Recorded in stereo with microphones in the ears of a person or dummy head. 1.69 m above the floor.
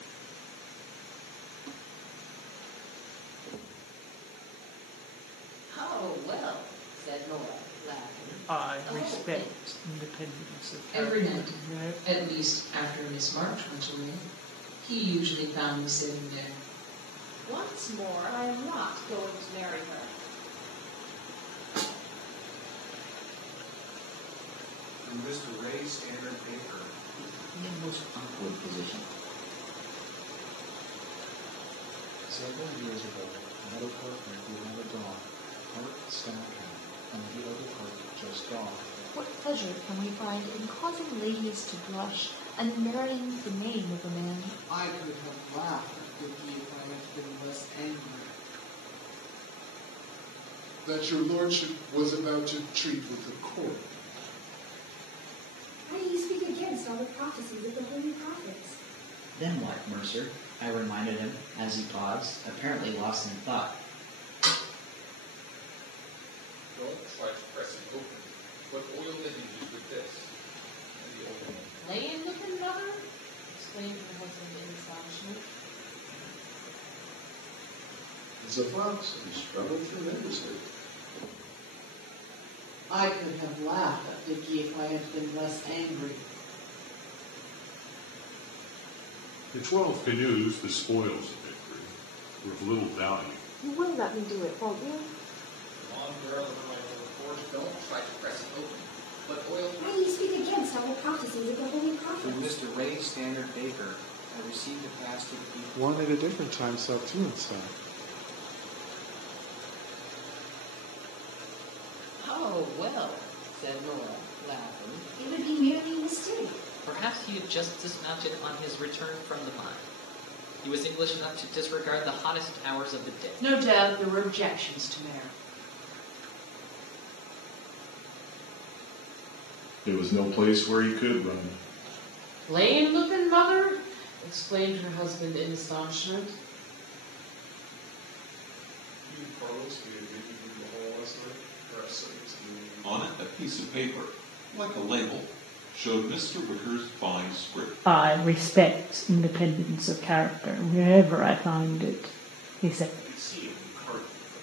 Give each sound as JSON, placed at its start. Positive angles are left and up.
{"t": 5.7, "sound": "a woman speaking", "side_deg": -70, "distance_m": 2.0}
{"t": 8.5, "sound": "a woman speaking", "side_deg": 0, "distance_m": 0.9}
{"t": 10.9, "sound": "a woman speaking", "side_deg": -75, "distance_m": 4.5}
{"t": 17.5, "sound": "a woman speaking", "side_deg": -40, "distance_m": 2.0}
{"t": 21.8, "sound": "a snare drum", "side_deg": -60, "distance_m": 0.7}
{"t": 25.0, "sound": "a man speaking", "side_deg": -75, "distance_m": 4.5}
{"t": 27.2, "sound": "a man speaking", "side_deg": -15, "distance_m": 1.3}
{"t": 32.3, "sound": "a man speaking", "side_deg": -35, "distance_m": 1.5}
{"t": 39.1, "sound": "a woman speaking", "side_deg": 15, "distance_m": 1.1}
{"t": 44.7, "sound": "a woman speaking", "side_deg": 70, "distance_m": 2.5}
{"t": 50.9, "sound": "a man speaking", "side_deg": -70, "distance_m": 1.8}
{"t": 55.9, "sound": "a woman speaking", "side_deg": -55, "distance_m": 5.0}
{"t": 59.4, "sound": "a man speaking", "side_deg": -45, "distance_m": 1.3}
{"t": 64.4, "sound": "a snare drum", "side_deg": -75, "distance_m": 3.5}
{"t": 66.8, "sound": "a man speaking", "side_deg": -60, "distance_m": 4.5}
{"t": 71.8, "sound": "a woman speaking", "side_deg": 30, "distance_m": 1.3}
{"t": 78.4, "sound": "a man speaking", "side_deg": -60, "distance_m": 3.0}
{"t": 82.9, "sound": "a woman speaking", "side_deg": -55, "distance_m": 4.5}
{"t": 89.5, "sound": "a man speaking", "side_deg": 75, "distance_m": 0.9}
{"t": 93.6, "sound": "a woman speaking", "side_deg": 20, "distance_m": 0.6}
{"t": 95.8, "sound": "a man speaking", "side_deg": -55, "distance_m": 3.5}
{"t": 97.5, "sound": "a man speaking", "side_deg": -65, "distance_m": 1.5}
{"t": 99.8, "sound": "a woman speaking", "side_deg": 75, "distance_m": 2.5}
{"t": 102.2, "sound": "a man speaking", "side_deg": -35, "distance_m": 1.6}
{"t": 105.8, "sound": "a man speaking", "side_deg": -45, "distance_m": 0.5}
{"t": 112.2, "sound": "a woman speaking", "side_deg": -45, "distance_m": 1.1}
{"t": 115.2, "sound": "a woman speaking", "side_deg": -85, "distance_m": 4.5}
{"t": 116.9, "sound": "a man speaking", "side_deg": 60, "distance_m": 1.5}
{"t": 123.4, "sound": "a woman speaking", "side_deg": -70, "distance_m": 1.7}
{"t": 129.8, "sound": "a man speaking", "side_deg": 50, "distance_m": 0.9}
{"t": 132.5, "sound": "a woman speaking", "side_deg": -60, "distance_m": 0.9}
{"t": 139.0, "sound": "a man speaking", "side_deg": -60, "distance_m": 5.0}
{"t": 142.8, "sound": "a man speaking", "side_deg": -45, "distance_m": 2.5}
{"t": 147.8, "sound": "a woman speaking", "side_deg": -10, "distance_m": 0.5}
{"t": 153.0, "sound": "a man speaking", "side_deg": -80, "distance_m": 3.0}